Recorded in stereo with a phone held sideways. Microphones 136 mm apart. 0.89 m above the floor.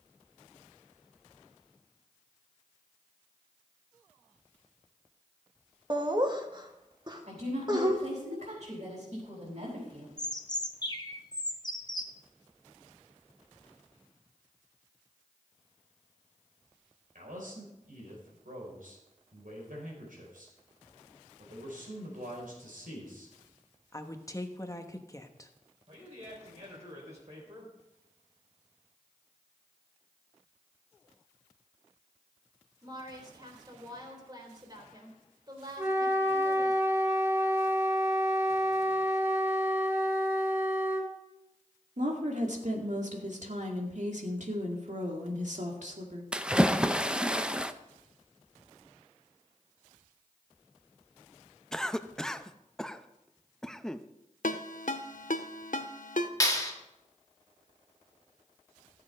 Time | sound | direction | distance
5.9 | laughter | 35° right (ahead or behind) | 1.3 m
7.3 | a woman speaking | 50° right (ahead or behind) | 4.5 m
10.2 | a bird | 30° left (ahead or behind) | 1.0 m
17.1 | a man speaking | 80° right | 5 m
23.9 | a woman speaking | 25° left (ahead or behind) | 1.1 m
25.9 | a man speaking | 55° right (ahead or behind) | 3.5 m
32.8 | a woman speaking | 30° right (ahead or behind) | 3 m
35.8 | a flute | 20° right (ahead or behind) | 2.5 m
42.0 | a woman speaking | 60° right (ahead or behind) | 2 m
46.3 | a splash | 5° right (ahead or behind) | 0.6 m
51.7 | a cough | 5° left (ahead or behind) | 0.6 m
54.4 | a ringtone | 70° left (ahead or behind) | 0.9 m
56.4 | a clap | 25° left (ahead or behind) | 1.6 m